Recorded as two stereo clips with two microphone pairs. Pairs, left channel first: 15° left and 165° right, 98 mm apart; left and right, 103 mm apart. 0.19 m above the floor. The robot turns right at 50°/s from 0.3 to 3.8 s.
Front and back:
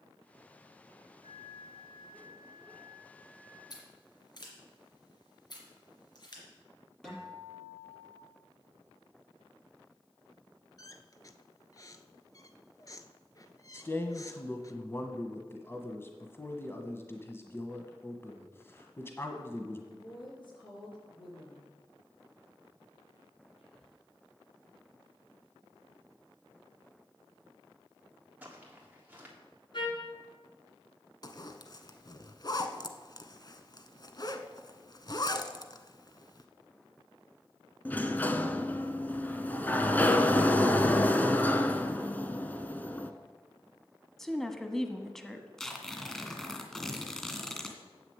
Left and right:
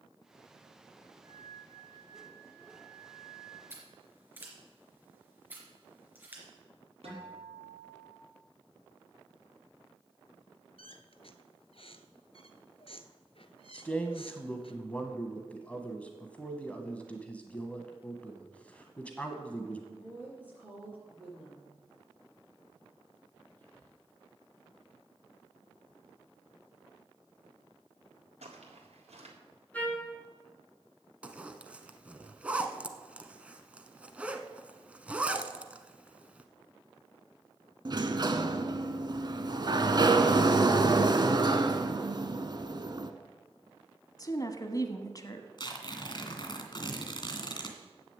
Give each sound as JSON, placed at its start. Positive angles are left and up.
{"t": 1.2, "sound": "a flute", "azimuth_deg": -160, "distance_m": 6.0}
{"t": 3.7, "sound": "scissors", "azimuth_deg": -30, "distance_m": 3.0}
{"t": 7.0, "sound": "a guitar", "azimuth_deg": -70, "distance_m": 6.0}
{"t": 10.8, "sound": "a squeak", "azimuth_deg": 65, "distance_m": 0.8}
{"t": 13.7, "sound": "a man speaking", "azimuth_deg": 25, "distance_m": 1.3}
{"t": 19.9, "sound": "a woman speaking", "azimuth_deg": -15, "distance_m": 6.0}
{"t": 23.6, "sound": "whispering", "azimuth_deg": 15, "distance_m": 5.0}
{"t": 28.4, "sound": "footsteps", "azimuth_deg": -95, "distance_m": 3.5}
{"t": 29.7, "sound": "a trumpet", "azimuth_deg": 15, "distance_m": 2.0}
{"t": 31.2, "sound": "a zipper", "azimuth_deg": -20, "distance_m": 0.9}
{"t": 37.9, "sound": "a sliding door", "azimuth_deg": -55, "distance_m": 0.8}
{"t": 44.2, "sound": "a woman speaking", "azimuth_deg": 95, "distance_m": 1.2}
{"t": 45.6, "sound": "tearing paper", "azimuth_deg": 95, "distance_m": 2.0}